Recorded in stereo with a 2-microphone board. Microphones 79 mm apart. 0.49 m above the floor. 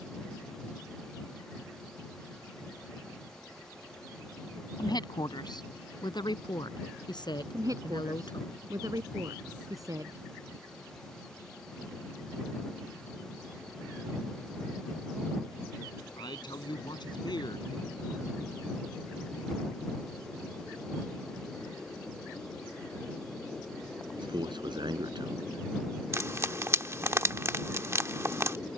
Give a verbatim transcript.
From headquarters, with a report, he said. From headquarters, with a report, he said. I tell you what it here. His voice was anger tone.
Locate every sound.
4.8 s a woman speaking: 60° left (ahead or behind)
7.5 s a woman speaking: 45° right (ahead or behind)
16.2 s a man speaking: 70° left (ahead or behind)
24.1 s a man speaking: 70° right (ahead or behind)
26.1 s frying: 35° right (ahead or behind)